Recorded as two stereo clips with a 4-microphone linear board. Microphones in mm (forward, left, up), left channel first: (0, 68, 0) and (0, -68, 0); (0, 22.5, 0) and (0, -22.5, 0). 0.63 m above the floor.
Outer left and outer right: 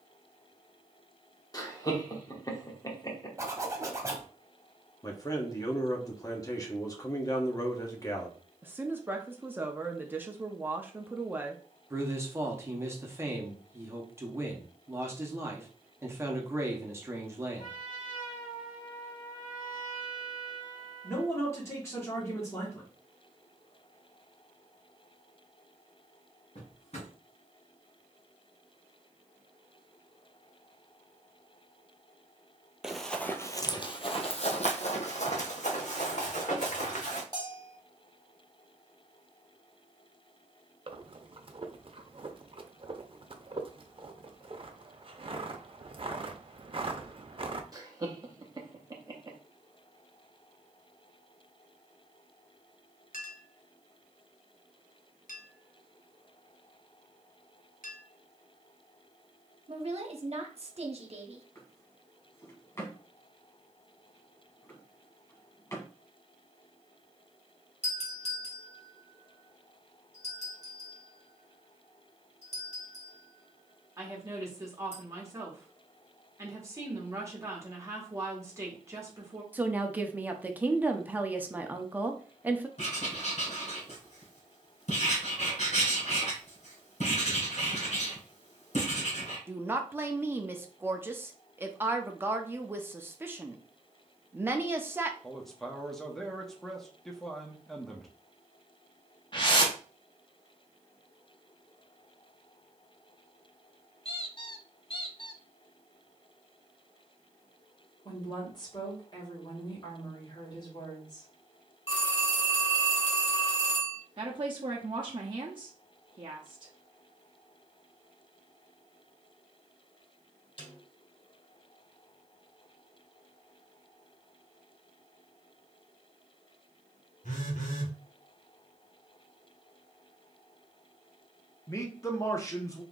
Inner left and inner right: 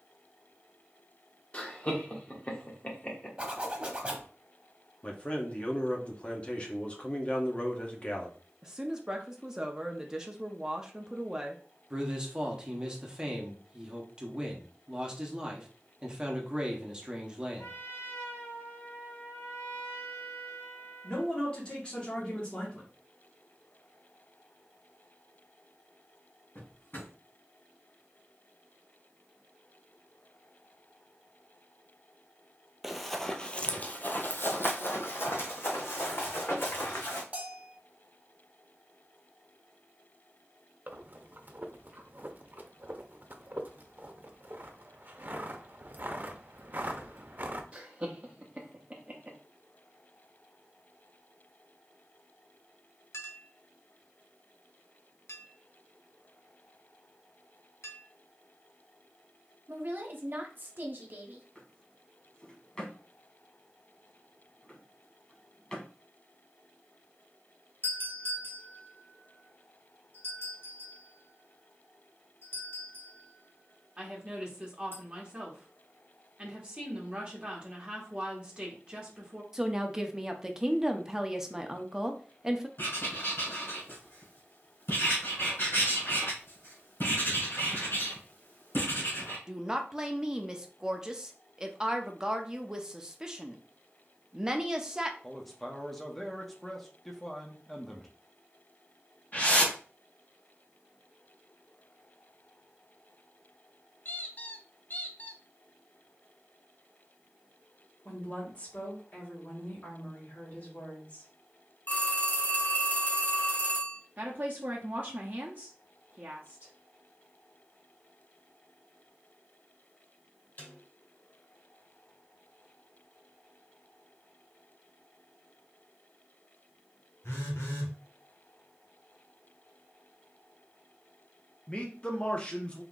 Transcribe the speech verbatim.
My friend, the owner of the plantation, was coming down the road at a gallop. As soon as breakfast was over and the dishes were washed and put away, through this fault he missed the fame he hoped to win, lost his life, and found a grave in a strange land. No one ought to take such arguments lightly. Marilla is not stingy, Davy. I have noticed this often myself, and have seen them rush about in a half-wild state just before... So now give me up the kingdom, Peleus my uncle, and... Do not blame me, Miss Gorgeous, if I regard you with suspicion. Many a set... All its powers are there expressed, defined, and limited. When Blunt spoke, everyone in the armory heard his words. Got a place where I can wash my hands? He asked. Meet the Martians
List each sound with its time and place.
1.5 s laughter: 30° left (ahead or behind), 1.2 m
3.4 s a zipper: 25° right (ahead or behind), 1.1 m
5.0 s a man speaking: 25° left (ahead or behind), 0.9 m
8.6 s a woman speaking: 15° right (ahead or behind), 0.5 m
11.9 s a man speaking: 20° right (ahead or behind), 1.0 m
17.6 s a trumpet: 80° left, 1.7 m
21.0 s a man speaking: 20° left (ahead or behind), 1.6 m
26.6 s a drawer: 55° left (ahead or behind), 1.9 m
32.8 s running footsteps: 5° right (ahead or behind), 0.7 m; by 37.2 s 60° left (ahead or behind), 2.5 m
37.3 s a bell: 30° right (ahead or behind), 1.2 m
40.9 s breathing: 40° right (ahead or behind), 0.5 m
47.7 s laughter: 25° right (ahead or behind), 0.7 m
53.1 s a clink: 80° left, 0.7 m
59.7 s a woman speaking: 50° right (ahead or behind), 1.0 m
61.5 s a drawer: 20° left (ahead or behind), 1.4 m
67.8 s a doorbell: 55° left (ahead or behind), 1.6 m
74.0 s a woman speaking: 20° right (ahead or behind), 1.4 m
79.5 s a woman speaking: 10° right (ahead or behind), 0.7 m
82.8 s writing: 55° left (ahead or behind), 2.5 m
89.5 s a woman speaking: 15° right (ahead or behind), 0.6 m
95.2 s a man speaking: 5° left (ahead or behind), 0.7 m
99.3 s a whoosh: 40° left (ahead or behind), 3 m
104.0 s a squeak: 40° left (ahead or behind), 0.6 m
108.0 s a woman speaking: 35° left (ahead or behind), 2.5 m
111.9 s a phone ringing: 45° left (ahead or behind), 1.6 m
114.2 s a woman speaking: 35° right (ahead or behind), 0.7 m
120.6 s a snare drum: 40° left (ahead or behind), 3 m
127.2 s a phone buzzing: 75° left (ahead or behind), 2.0 m
131.7 s a man speaking: 25° left (ahead or behind), 0.7 m